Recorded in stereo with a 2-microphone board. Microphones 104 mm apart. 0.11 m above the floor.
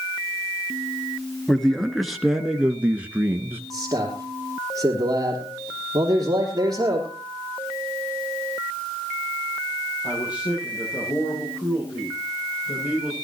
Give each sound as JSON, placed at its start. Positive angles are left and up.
{"t": 1.5, "sound": "a man speaking", "side_deg": 5, "distance_m": 1.3}
{"t": 3.7, "sound": "a man speaking", "side_deg": -30, "distance_m": 3.0}
{"t": 10.0, "sound": "a man speaking", "side_deg": 55, "distance_m": 8.5}